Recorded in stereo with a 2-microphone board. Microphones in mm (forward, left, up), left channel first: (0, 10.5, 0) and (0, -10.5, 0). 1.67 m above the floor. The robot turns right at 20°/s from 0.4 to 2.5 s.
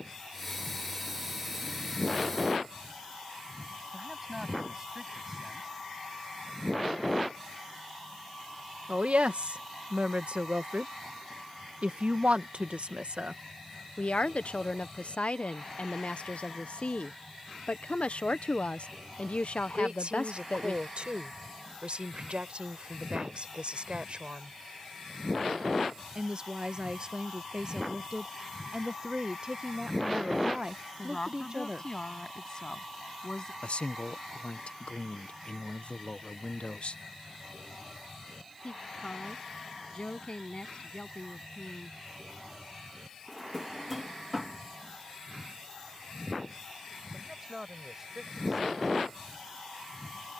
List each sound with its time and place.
3.9 s a man speaking: 25° right (ahead or behind)
8.9 s a woman speaking: 80° right
14.0 s a woman speaking: 75° left (ahead or behind)
19.7 s a woman speaking: 55° right (ahead or behind)
26.1 s a woman speaking: 40° right (ahead or behind)
31.0 s a woman speaking: 40° left (ahead or behind)
33.6 s a man speaking: 75° left (ahead or behind)
38.6 s a woman speaking: 55° left (ahead or behind)
43.3 s a drawer: 10° right (ahead or behind)
47.1 s a man speaking: 25° right (ahead or behind)